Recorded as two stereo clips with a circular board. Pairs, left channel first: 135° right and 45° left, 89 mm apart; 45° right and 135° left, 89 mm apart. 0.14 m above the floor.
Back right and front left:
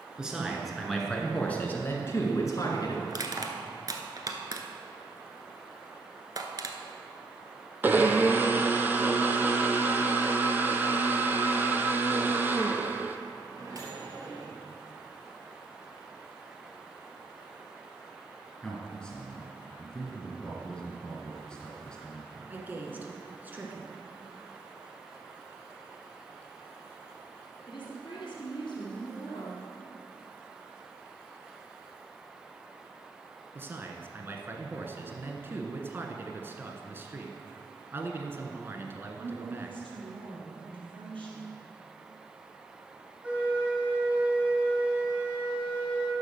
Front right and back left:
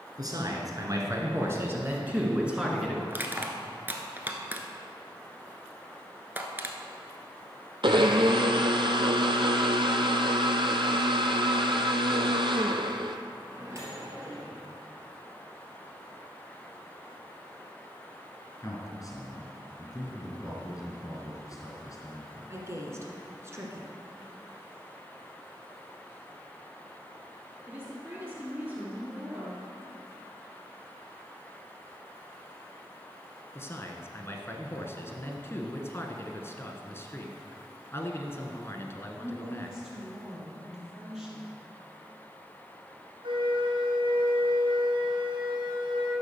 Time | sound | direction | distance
0.2 | a man speaking | 125° left | 2 m
3.1 | crushing | 75° left | 1.1 m
7.8 | a blender | 115° left | 0.9 m
13.5 | a microwave | 85° left | 3 m
18.6 | a man speaking | 60° right | 2 m
22.5 | a woman speaking | 100° left | 2 m
27.7 | a woman speaking | 155° right | 4 m
33.5 | a man speaking | 5° right | 1.3 m
39.2 | a woman speaking | 50° left | 4.5 m
43.2 | a flute | 120° left | 1.9 m